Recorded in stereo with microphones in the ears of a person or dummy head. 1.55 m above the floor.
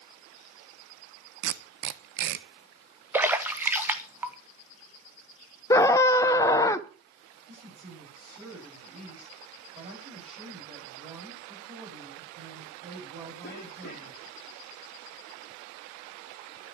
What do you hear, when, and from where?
1.4 s tape being pulled: 60° right (ahead or behind), 0.8 m
3.1 s a splash: 5° right (ahead or behind), 1.8 m
5.7 s a scream: 15° left (ahead or behind), 1.1 m
7.5 s a woman speaking: 25° right (ahead or behind), 9 m
13.4 s a cough: 65° left (ahead or behind), 3.5 m